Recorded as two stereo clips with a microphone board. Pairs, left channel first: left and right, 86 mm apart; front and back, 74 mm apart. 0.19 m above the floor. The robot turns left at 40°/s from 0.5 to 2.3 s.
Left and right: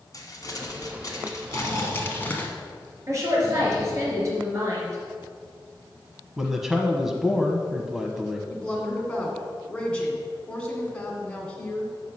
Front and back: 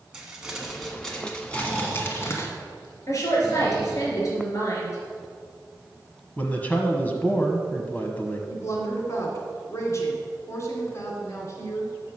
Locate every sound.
0.1 s crumpling: 100° left, 1.3 m; by 2.5 s 30° left, 1.3 m
1.5 s snoring: 75° right, 3 m; by 4.1 s 110° right, 3 m
3.1 s a woman speaking: 40° right, 3 m
6.4 s a man speaking: 15° right, 1.1 m
8.5 s a woman speaking: 15° left, 2 m